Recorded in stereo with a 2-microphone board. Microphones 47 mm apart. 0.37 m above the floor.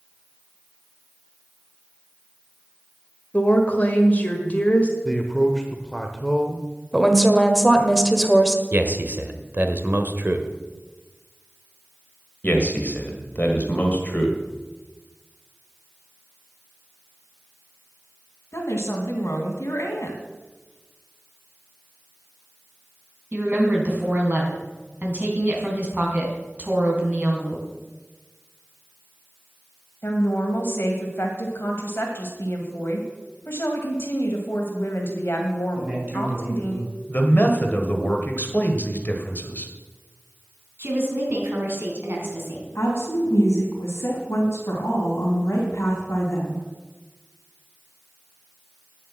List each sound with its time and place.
3.3 s a woman speaking: 35° left (ahead or behind), 1.5 m
5.0 s a man speaking: 10° left (ahead or behind), 0.8 m
6.9 s a woman speaking: 5° left (ahead or behind), 1.2 m
8.7 s a man speaking: 40° right (ahead or behind), 1.1 m
12.4 s a man speaking: 35° left (ahead or behind), 1.8 m
18.5 s a woman speaking: 70° left (ahead or behind), 2.5 m
23.3 s a woman speaking: 30° right (ahead or behind), 3 m
30.0 s a woman speaking: 55° left (ahead or behind), 2 m
35.8 s a man speaking: 30° right (ahead or behind), 3.5 m
37.1 s a man speaking: 40° left (ahead or behind), 1.5 m
40.8 s a woman speaking: 50° right (ahead or behind), 3 m
42.8 s a woman speaking: 65° left (ahead or behind), 3 m